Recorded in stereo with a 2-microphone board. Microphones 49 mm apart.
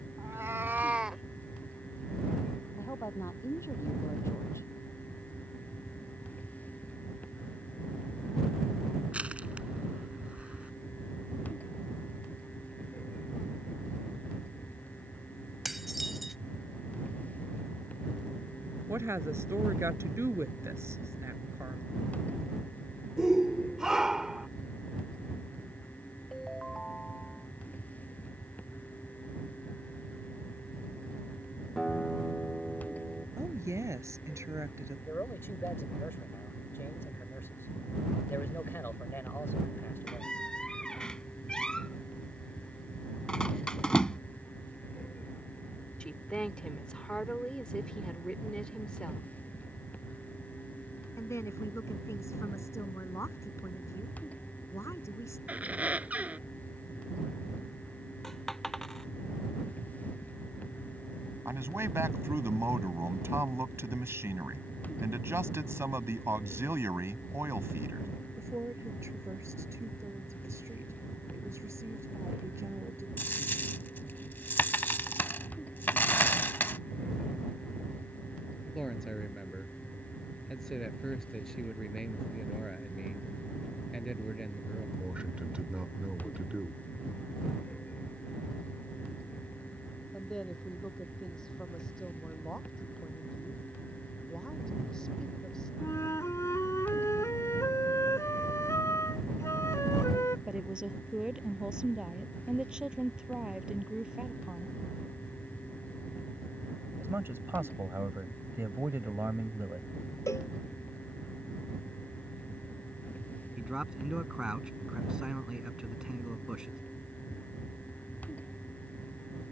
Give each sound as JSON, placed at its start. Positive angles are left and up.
{"t": 0.2, "sound": "a cat meowing", "side_deg": -70}
{"t": 2.8, "sound": "a woman speaking", "side_deg": 70}
{"t": 9.1, "sound": "crushing", "side_deg": -25}
{"t": 15.7, "sound": "dishes clattering", "side_deg": -5}
{"t": 18.9, "sound": "a woman speaking", "side_deg": -65}
{"t": 23.2, "sound": "a shout", "side_deg": -15}
{"t": 26.3, "sound": "a ringtone", "side_deg": 10}
{"t": 31.8, "sound": "a guitar", "side_deg": 10}
{"t": 33.4, "sound": "a woman speaking", "side_deg": -80}
{"t": 35.1, "sound": "a man speaking", "side_deg": 50}
{"t": 40.1, "sound": "a squeak", "side_deg": 20}
{"t": 46.0, "sound": "a woman speaking", "side_deg": 20}
{"t": 51.2, "sound": "a woman speaking", "side_deg": 75}
{"t": 55.5, "sound": "a squeak", "side_deg": -30}
{"t": 58.2, "sound": "a dropped coin", "side_deg": 5}
{"t": 61.5, "sound": "a man speaking", "side_deg": -60}
{"t": 68.4, "sound": "a woman speaking", "side_deg": -70}
{"t": 73.2, "sound": "a dropped coin", "side_deg": 45}
{"t": 78.8, "sound": "a man speaking", "side_deg": 10}
{"t": 85.0, "sound": "a man speaking", "side_deg": -25}
{"t": 90.1, "sound": "a woman speaking", "side_deg": 15}
{"t": 95.8, "sound": "a flute", "side_deg": 85}
{"t": 100.5, "sound": "a woman speaking", "side_deg": -15}
{"t": 107.0, "sound": "a man speaking", "side_deg": -60}
{"t": 110.3, "sound": "a cowbell", "side_deg": 85}
{"t": 113.6, "sound": "a man speaking", "side_deg": -20}